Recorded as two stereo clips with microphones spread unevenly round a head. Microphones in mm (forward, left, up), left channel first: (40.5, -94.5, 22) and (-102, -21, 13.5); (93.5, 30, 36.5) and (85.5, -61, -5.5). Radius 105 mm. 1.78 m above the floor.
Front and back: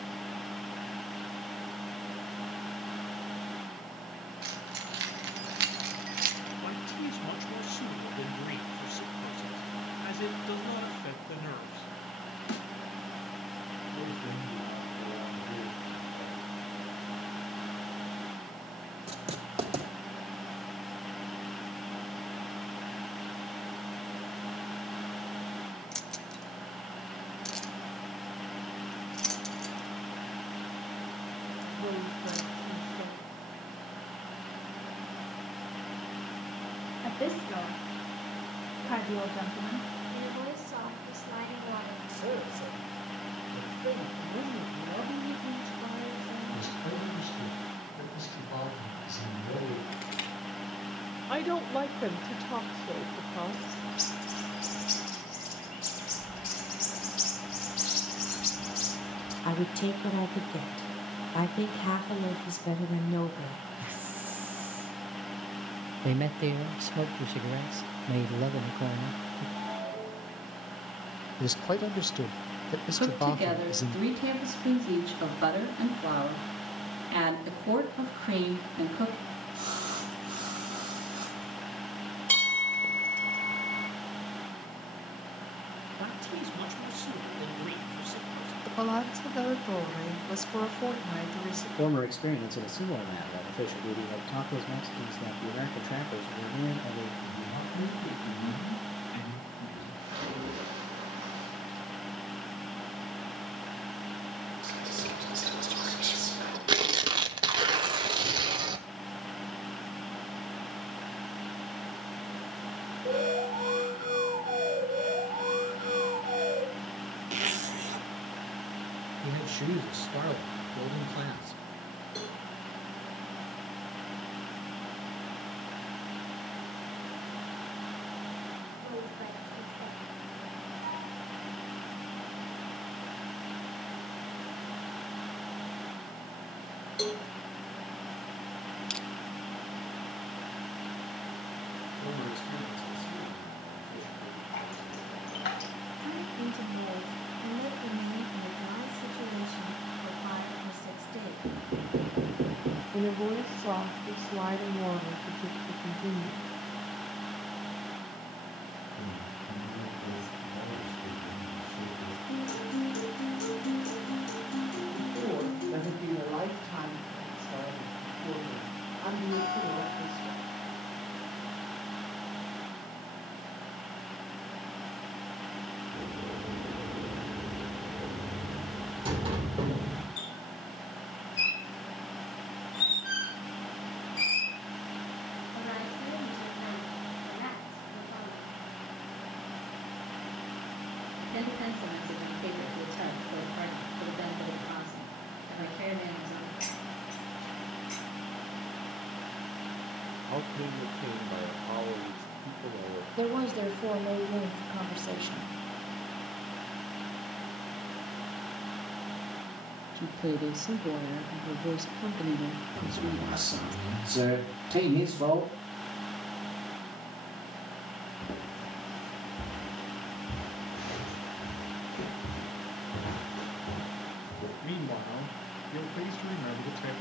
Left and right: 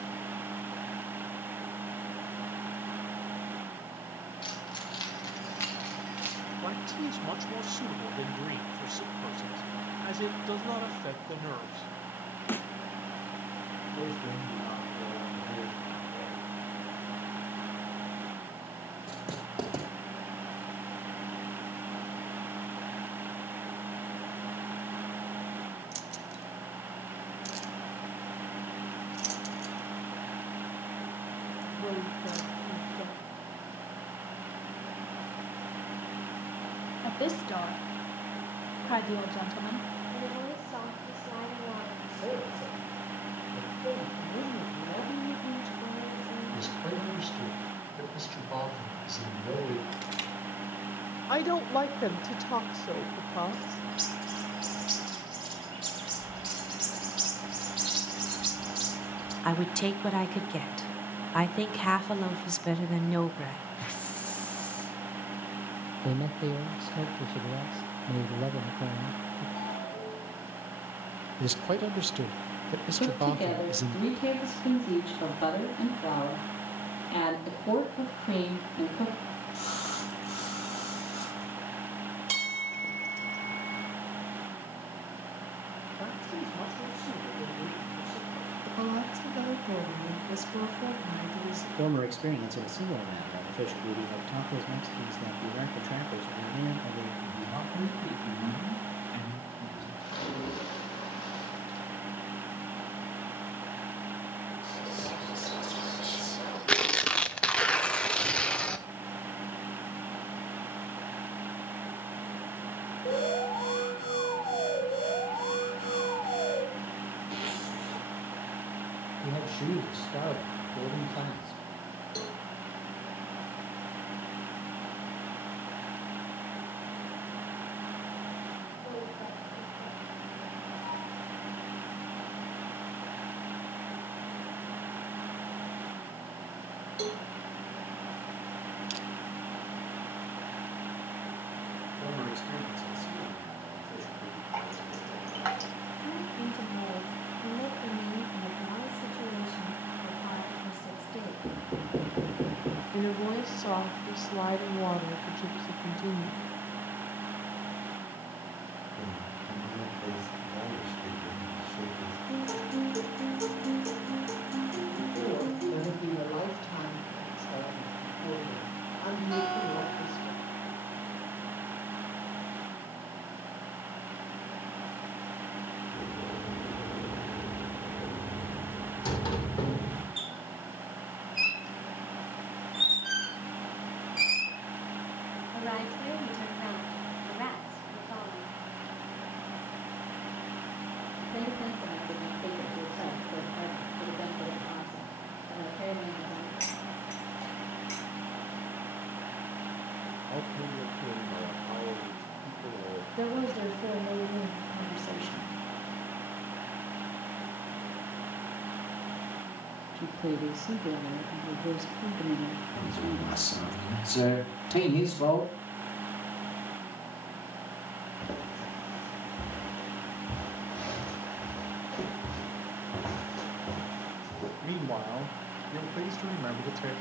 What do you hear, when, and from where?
4.4 s keys jangling: 105° left, 1.8 m; by 6.5 s 175° right, 1.1 m
6.6 s a man speaking: 45° right, 1.2 m
12.5 s a snare drum: 15° left, 0.8 m
13.9 s a man speaking: 40° left, 5.5 m
19.1 s writing: 155° right, 2.5 m
25.9 s keys jangling: 110° right, 0.8 m
31.6 s a woman speaking: 125° left, 1.5 m
37.0 s a woman speaking: 55° left, 1.8 m
40.1 s a woman speaking: 165° left, 3 m
42.1 s a man speaking: 175° left, 4 m
44.2 s a woman speaking: 100° left, 1.5 m
46.5 s a man speaking: 5° right, 7.5 m
49.9 s crushing: 50° right, 5.5 m
51.3 s a woman speaking: 60° left, 0.5 m
53.5 s a bird: 60° right, 4.5 m
59.4 s a woman speaking: 30° left, 1.0 m
63.8 s a hiss: 75° left, 0.9 m
66.0 s a man speaking: 170° right, 0.6 m
69.5 s a ringtone: 65° left, 5.5 m
71.4 s a man speaking: 80° right, 0.6 m
73.0 s a woman speaking: 115° left, 3 m
79.3 s a splash: 85° left, 6 m
82.3 s a bell: 105° right, 2.5 m
86.0 s a man speaking: 160° left, 2 m
88.7 s a woman speaking: 115° right, 2 m
91.8 s a man speaking: 85° right, 1.0 m
97.2 s a man speaking: 40° right, 9.5 m
100.0 s a splash: 90° left, 3.5 m
104.6 s whispering: 145° left, 6 m
106.7 s tearing paper: 100° left, 0.5 m
113.0 s an alarm: 100° left, 7.5 m
117.3 s a zipper: 165° right, 1.1 m
119.2 s a man speaking: 130° left, 1.5 m
122.2 s a cowbell: 60° left, 2.5 m
128.7 s a woman speaking: 130° left, 4.5 m
130.8 s a flute: 95° left, 8.5 m
137.0 s a cowbell: 115° right, 2 m
138.9 s crushing: 110° right, 0.6 m
142.0 s a man speaking: 30° right, 6 m
144.5 s dripping: 35° right, 7 m
146.0 s a woman speaking: 110° left, 2.5 m
151.4 s knocking: 160° left, 0.6 m
152.9 s a woman speaking: 70° left, 1.4 m
159.0 s a man speaking: 15° right, 5.5 m
162.3 s a guitar: 25° right, 7 m
164.9 s a woman speaking: 70° left, 7 m
169.3 s a guitar: 15° right, 9.5 m
175.9 s a sliding door: 85° left, 2.5 m
180.2 s a squeak: 5° right, 5 m
185.5 s a woman speaking: 20° left, 3.5 m
191.2 s a woman speaking: 165° left, 4 m
196.6 s cutlery clinking: 25° left, 8 m
200.3 s a man speaking: 165° right, 1.0 m
203.1 s a woman speaking: 145° right, 2.5 m
209.9 s a woman speaking: 140° right, 2 m
212.8 s a man speaking: 85° left, 3.5 m
218.2 s footsteps: 35° left, 5.5 m; by 224.5 s straight ahead, 6.5 m
224.6 s a man speaking: 35° right, 2.0 m